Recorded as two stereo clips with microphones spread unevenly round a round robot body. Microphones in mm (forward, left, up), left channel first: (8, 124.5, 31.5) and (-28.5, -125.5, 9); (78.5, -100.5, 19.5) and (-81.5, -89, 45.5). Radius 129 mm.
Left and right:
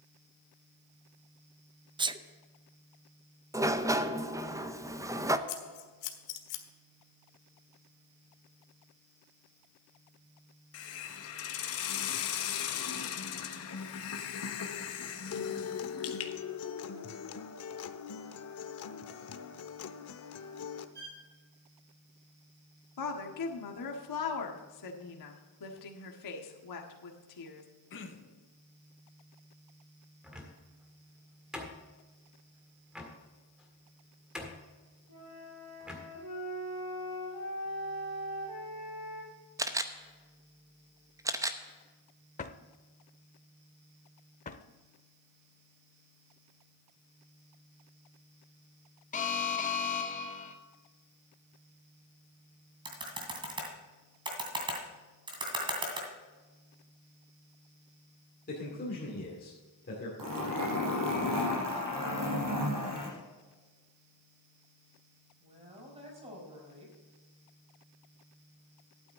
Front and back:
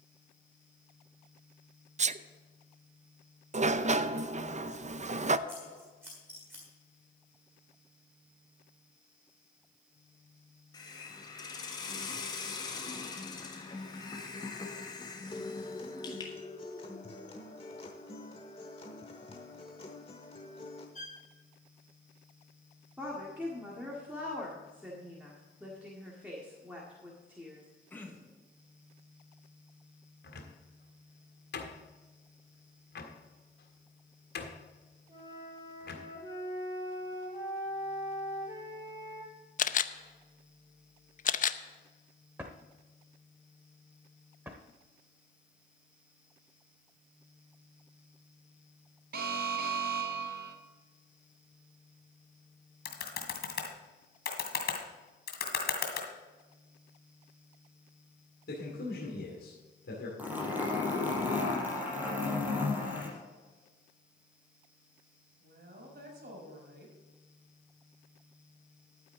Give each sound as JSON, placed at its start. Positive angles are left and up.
{"t": 2.0, "sound": "a sneeze", "azimuth_deg": -155, "distance_m": 0.6}
{"t": 3.5, "sound": "a sliding door", "azimuth_deg": -160, "distance_m": 0.7}
{"t": 5.5, "sound": "scissors", "azimuth_deg": 95, "distance_m": 1.5}
{"t": 10.7, "sound": "a hiss", "azimuth_deg": 55, "distance_m": 1.3}
{"t": 15.3, "sound": "a guitar", "azimuth_deg": 70, "distance_m": 0.8}
{"t": 20.9, "sound": "a violin", "azimuth_deg": -45, "distance_m": 5.5}
{"t": 23.0, "sound": "a woman speaking", "azimuth_deg": 90, "distance_m": 1.6}
{"t": 27.9, "sound": "throat clearing", "azimuth_deg": 60, "distance_m": 1.2}
{"t": 30.2, "sound": "a cupboard door", "azimuth_deg": -10, "distance_m": 1.8}
{"t": 35.1, "sound": "a flute", "azimuth_deg": -120, "distance_m": 6.0}
{"t": 39.6, "sound": "a camera shutter", "azimuth_deg": -25, "distance_m": 0.7}
{"t": 42.4, "sound": "a drawer", "azimuth_deg": 115, "distance_m": 0.7}
{"t": 49.1, "sound": "an alarm", "azimuth_deg": 140, "distance_m": 1.0}
{"t": 52.9, "sound": "typing on a keyboard", "azimuth_deg": -25, "distance_m": 2.0}
{"t": 58.5, "sound": "a man speaking", "azimuth_deg": 25, "distance_m": 2.5}
{"t": 60.2, "sound": "a zipper", "azimuth_deg": -105, "distance_m": 5.5}
{"t": 65.4, "sound": "a woman speaking", "azimuth_deg": -165, "distance_m": 5.0}